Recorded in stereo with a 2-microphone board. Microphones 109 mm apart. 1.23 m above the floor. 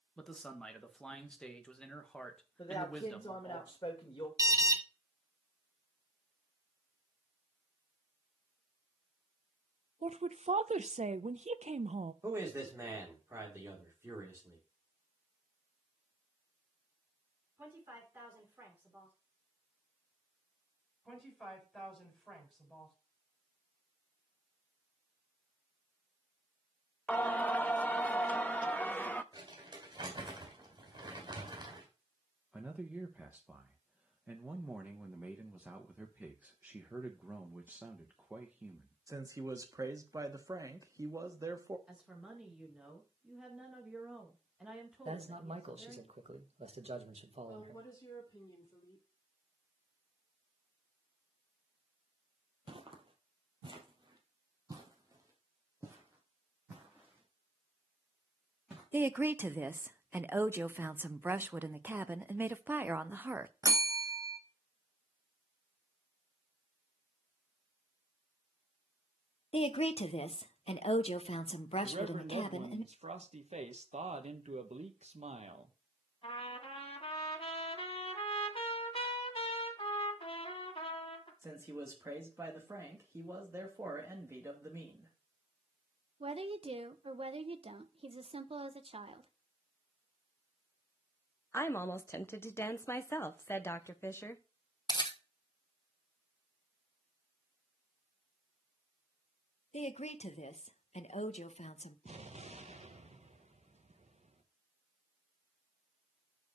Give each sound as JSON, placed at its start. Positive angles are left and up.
{"t": 0.2, "sound": "a man speaking", "side_deg": 5, "distance_m": 1.7}
{"t": 2.6, "sound": "a man speaking", "side_deg": 35, "distance_m": 2.0}
{"t": 4.4, "sound": "an alarm", "side_deg": -30, "distance_m": 1.2}
{"t": 10.0, "sound": "a woman speaking", "side_deg": -85, "distance_m": 0.6}
{"t": 12.2, "sound": "a man speaking", "side_deg": -20, "distance_m": 3.5}
{"t": 17.6, "sound": "a woman speaking", "side_deg": -20, "distance_m": 3.5}
{"t": 21.1, "sound": "a woman speaking", "side_deg": 5, "distance_m": 4.5}
{"t": 27.1, "sound": "singing", "side_deg": 15, "distance_m": 0.6}
{"t": 29.3, "sound": "crumpling", "side_deg": -40, "distance_m": 3.5}
{"t": 32.5, "sound": "a man speaking", "side_deg": -15, "distance_m": 1.0}
{"t": 39.1, "sound": "a man speaking", "side_deg": -30, "distance_m": 1.3}
{"t": 41.9, "sound": "a woman speaking", "side_deg": -10, "distance_m": 1.9}
{"t": 45.0, "sound": "a man speaking", "side_deg": -65, "distance_m": 1.4}
{"t": 47.5, "sound": "a woman speaking", "side_deg": 30, "distance_m": 3.5}
{"t": 52.7, "sound": "footsteps", "side_deg": -50, "distance_m": 1.8}
{"t": 58.9, "sound": "a woman speaking", "side_deg": -20, "distance_m": 0.6}
{"t": 63.6, "sound": "a bell", "side_deg": -30, "distance_m": 0.9}
{"t": 69.5, "sound": "a woman speaking", "side_deg": 60, "distance_m": 0.9}
{"t": 71.8, "sound": "a man speaking", "side_deg": -80, "distance_m": 1.3}
{"t": 76.2, "sound": "a trumpet", "side_deg": 55, "distance_m": 1.9}
{"t": 81.4, "sound": "a man speaking", "side_deg": -25, "distance_m": 2.0}
{"t": 86.2, "sound": "a woman speaking", "side_deg": -60, "distance_m": 0.8}
{"t": 91.5, "sound": "a woman speaking", "side_deg": 20, "distance_m": 0.9}
{"t": 94.9, "sound": "a camera shutter", "side_deg": 35, "distance_m": 1.2}
{"t": 99.7, "sound": "a woman speaking", "side_deg": 80, "distance_m": 0.7}
{"t": 102.0, "sound": "an explosion", "side_deg": -80, "distance_m": 1.0}